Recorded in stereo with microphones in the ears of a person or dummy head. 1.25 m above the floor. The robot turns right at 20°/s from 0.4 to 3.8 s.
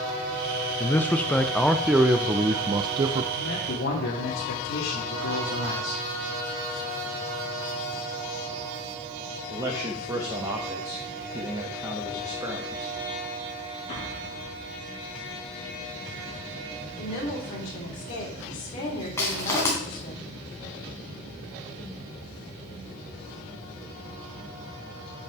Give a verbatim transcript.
In this respect, our theory of belief must differ from the wonder and expectation of the girl's eyes. He lectured first on optics, giving an account of his experiments. The nimble Frenchman escaped. The Spaniard did not escape.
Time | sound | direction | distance
0.8 | a man speaking | 165° left | 0.6 m
3.4 | a man speaking | 80° left | 2 m
9.5 | a man speaking | 20° right (ahead or behind) | 1.2 m
13.9 | an explosion | 40° left (ahead or behind) | 3.5 m
17.0 | a woman speaking | 45° left (ahead or behind) | 3.5 m
19.2 | crushing | 15° left (ahead or behind) | 3 m